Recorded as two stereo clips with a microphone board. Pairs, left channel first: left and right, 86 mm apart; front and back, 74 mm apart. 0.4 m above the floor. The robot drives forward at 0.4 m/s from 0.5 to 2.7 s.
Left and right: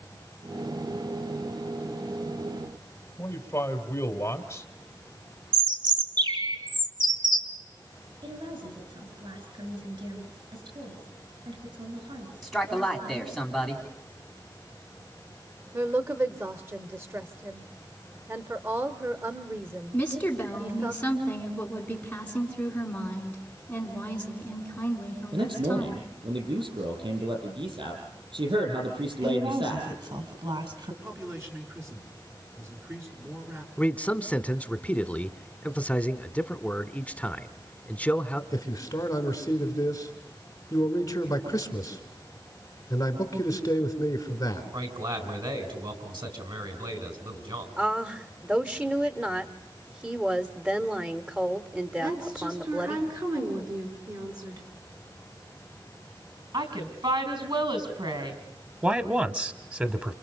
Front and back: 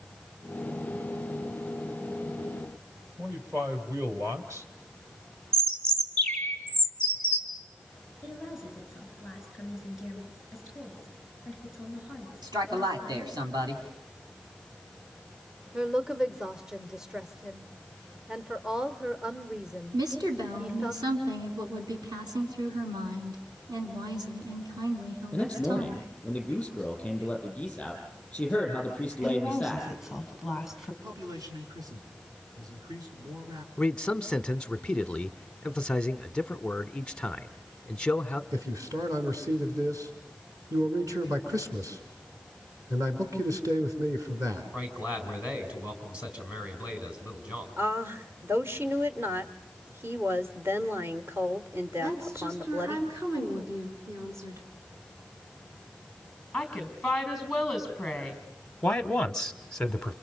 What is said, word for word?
twenty-five wheel locks. It allows you to trust glass comings and Jerry as toys and puts on the hardware. Strike a light there, somebody. Her look of exhaustion distressed him, and for all her unreason, Mister Bell knew something of what would be passing through her mind, and wisely and kindly held. The next morning, when the goose girl came to let the geese out, she heard how the priest lay in the sack. Population in prison has increased more rapidly. Read some sentence repeatedly, emphasizing a different word each time, and show how. If you start on receipt of this, you will reach her by Christmas, and I book you to stay with me for that. Right glad were they to welcome such a merry blade as Little John. Ah, uh, though she knew it not, he was then lying cold in death That's upon the bloody. I'm coming with you, he answered. I can fight as well as pray. Why at once? Said the professor.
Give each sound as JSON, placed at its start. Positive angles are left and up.
{"t": 3.2, "sound": "a man speaking", "azimuth_deg": 145, "distance_m": 2.0}
{"t": 5.5, "sound": "a bird", "azimuth_deg": -75, "distance_m": 1.8}
{"t": 8.2, "sound": "a woman speaking", "azimuth_deg": -95, "distance_m": 6.0}
{"t": 12.4, "sound": "a man speaking", "azimuth_deg": 180, "distance_m": 3.5}
{"t": 15.7, "sound": "a woman speaking", "azimuth_deg": -105, "distance_m": 0.8}
{"t": 19.9, "sound": "a woman speaking", "azimuth_deg": 165, "distance_m": 4.0}
{"t": 25.3, "sound": "a man speaking", "azimuth_deg": -75, "distance_m": 6.5}
{"t": 29.2, "sound": "a woman speaking", "azimuth_deg": -95, "distance_m": 4.0}
{"t": 31.0, "sound": "a man speaking", "azimuth_deg": -150, "distance_m": 4.5}
{"t": 33.8, "sound": "a man speaking", "azimuth_deg": 50, "distance_m": 0.8}
{"t": 38.5, "sound": "a man speaking", "azimuth_deg": 145, "distance_m": 3.5}
{"t": 44.7, "sound": "a man speaking", "azimuth_deg": -105, "distance_m": 3.5}
{"t": 47.8, "sound": "a woman speaking", "azimuth_deg": -155, "distance_m": 1.0}
{"t": 52.0, "sound": "a woman speaking", "azimuth_deg": -130, "distance_m": 5.5}
{"t": 56.5, "sound": "a woman speaking", "azimuth_deg": -90, "distance_m": 3.5}
{"t": 58.8, "sound": "a man speaking", "azimuth_deg": -60, "distance_m": 0.9}